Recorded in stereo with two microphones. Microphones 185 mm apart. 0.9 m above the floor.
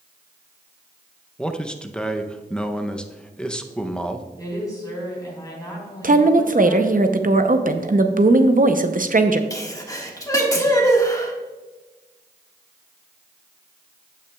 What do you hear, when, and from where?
1.4 s a man speaking: 5° left (ahead or behind), 0.5 m
4.4 s a woman speaking: 20° left (ahead or behind), 4 m
6.0 s a woman speaking: 55° right (ahead or behind), 0.6 m
9.5 s a sneeze: 20° left (ahead or behind), 1.3 m